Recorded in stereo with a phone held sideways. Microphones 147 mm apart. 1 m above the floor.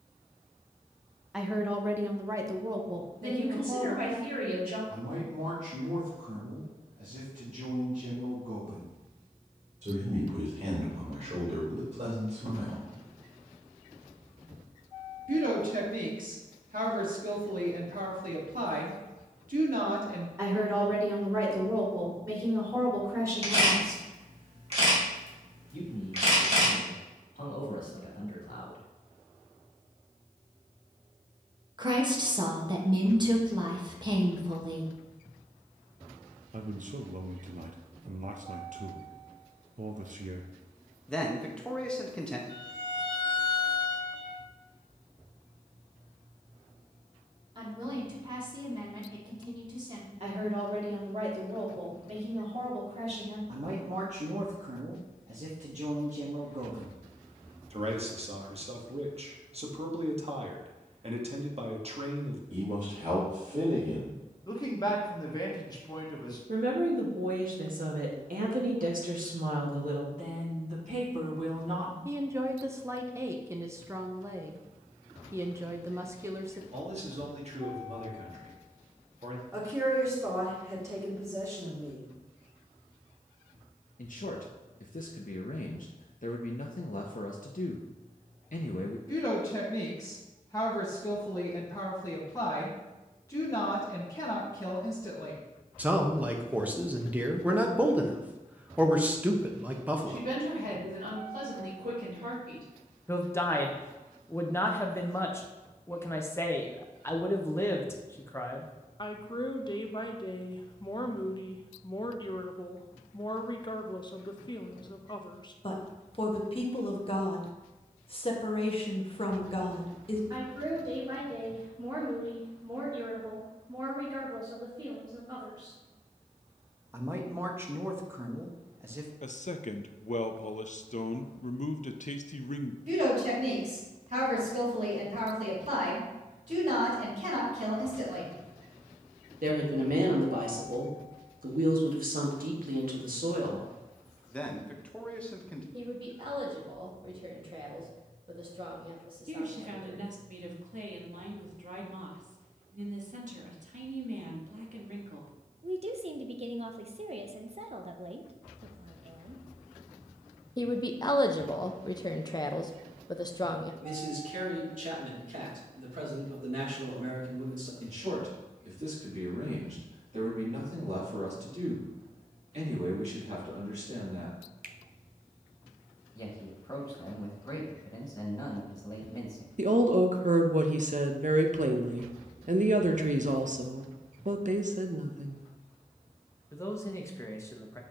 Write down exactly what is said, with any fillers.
I heard already on the right, the whirlpool. Then you consider my theory of jump. I might march north, Colonel, as if to join General Gopin. Sir Henry put his hand upon my shoulder with a pleasant smile. Judo techniques, however skillfully and powerfully applied, do not and... I heard already on the right, the whirlpool, making a horrible crashing noise. Mutiny hung over us like a thundercloud. Christ saw that men took life painfully. I've been so lonely tonight, and last night too. All this year. Then, victorious and content. Unwilling to pass the amendment, it continued to send. I heard already on the right, the whirlpool, making a horrible crashing noise. I might march north, Colonel, as if to join General Gopin. Teresa saw herself rich, superbly attired, and attended by a train of... He must help Finnegan. Looking back from the vantage point of his... Remembering the boyishness of it, Anthony Dexter smiled a little. Then the paper will not... He enjoyed the slight ache in his strong leg. He enjoyed the muscular... All this is only true of the mother country. Or... A curious thought had taken possession of me. In short, if this could be arranged, there would be nothing left for us to do. Anyway, we... Judo techniques, however skillfully and powerfully applied, do not and cannot kill instantly. Some, like horses and deer, were not bold enough, or were stupid, like buffalo. She bent her head with an unpleasantly quickened heartbeat. To have died would not have been much. What can I say? I would have lived, she cried. I grew day by day more moody, more irritable, more regardless of the feelings of others. But for the people of God, separation from God is... I grew day by day more moody, more irritable, more regardless of the feelings of others. I might march north, Colonel, as if... A second well-polished stone removed a tasty ring. Judo techniques, however skillfully and powerfully applied, do not and cannot kill instantly. There had been a man on the bicycle, the wheels would have sunk deeply into the soil. Then, victorious and content. He would be eligible, returned Travels, with a strong emphasis. Here she found a nest made of clay and lined with dried moss. In the center, a tiny man, black and wrinkled. We do seem to be getting awfully serious and settled of late, replied Anne. He would be eligible, returned Traddles, with a strong... Missus Carrie Chapman Catt, the president of the National American Women's... In short, if this could be arranged, there would be nothing left for us to do. Anyway, we should have to understand that. Yet he approached them with great confidence, and none of his late mincing. The old oak heard what he said very plainly, and the other trees also, but they said nothing. For those inexperienced in the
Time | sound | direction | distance
1.3 | a woman speaking | 5° right (ahead or behind) | 1.0 m
3.2 | a woman speaking | 80° right | 3 m
4.9 | a man speaking | 60° right (ahead or behind) | 3 m
9.8 | a man speaking | 50° right (ahead or behind) | 3 m
15.3 | a woman speaking | 70° right (ahead or behind) | 1.7 m
20.4 | a woman speaking | 20° right (ahead or behind) | 3 m
23.4 | a camera shutter | 45° right (ahead or behind) | 2.5 m
25.7 | a man speaking | 65° left (ahead or behind) | 2.5 m
31.8 | a woman speaking | 30° right (ahead or behind) | 1.2 m
36.5 | a man speaking | 60° right (ahead or behind) | 0.5 m
41.1 | a man speaking | 5° left (ahead or behind) | 1.1 m
42.5 | a violin | 30° left (ahead or behind) | 1.6 m
47.5 | a woman speaking | 30° right (ahead or behind) | 2 m
50.2 | a woman speaking | 50° right (ahead or behind) | 2 m
53.5 | a man speaking | 55° right (ahead or behind) | 1.1 m
57.7 | a man speaking | 45° right (ahead or behind) | 1.2 m
62.5 | a man speaking | 55° right (ahead or behind) | 2.5 m
64.5 | a man speaking | 30° left (ahead or behind) | 1.3 m
66.5 | a woman speaking | 70° right (ahead or behind) | 1.6 m
70.1 | a woman speaking | 55° right (ahead or behind) | 2.5 m
72.0 | a woman speaking | 20° right (ahead or behind) | 0.7 m
76.7 | a man speaking | 50° right (ahead or behind) | 1.7 m
79.5 | a woman speaking | 20° right (ahead or behind) | 2.5 m
84.0 | a man speaking | 65° left (ahead or behind) | 0.6 m
89.1 | a woman speaking | 20° left (ahead or behind) | 1.3 m
95.8 | a man speaking | 10° right (ahead or behind) | 0.9 m
100.1 | a woman speaking | 85° right | 3 m
103.1 | a man speaking | 15° left (ahead or behind) | 0.8 m
109.0 | a woman speaking | 30° left (ahead or behind) | 0.7 m
115.6 | a woman speaking | 40° left (ahead or behind) | 1.2 m
120.3 | a woman speaking | 25° right (ahead or behind) | 1.3 m
126.9 | a man speaking | 15° right (ahead or behind) | 1.0 m
129.2 | a man speaking | 55° left (ahead or behind) | 0.5 m
132.9 | a woman speaking | 55° right (ahead or behind) | 3 m
139.4 | a woman speaking | 75° right (ahead or behind) | 1.5 m
144.3 | a man speaking | 10° left (ahead or behind) | 0.9 m
145.7 | a woman speaking | 35° right (ahead or behind) | 1.7 m
149.3 | a woman speaking | 60° right (ahead or behind) | 1.3 m
155.6 | a woman speaking | 45° right (ahead or behind) | 0.7 m
160.6 | a woman speaking | 30° left (ahead or behind) | 0.5 m
163.8 | a man speaking | 70° right (ahead or behind) | 2.5 m
167.8 | a man speaking | 50° right (ahead or behind) | 2.5 m
174.6 | a finger snap | 75° right (ahead or behind) | 0.5 m
176.2 | a man speaking | 25° left (ahead or behind) | 1.7 m
179.6 | a woman speaking | 60° right (ahead or behind) | 0.7 m
186.5 | a man speaking | 20° left (ahead or behind) | 0.9 m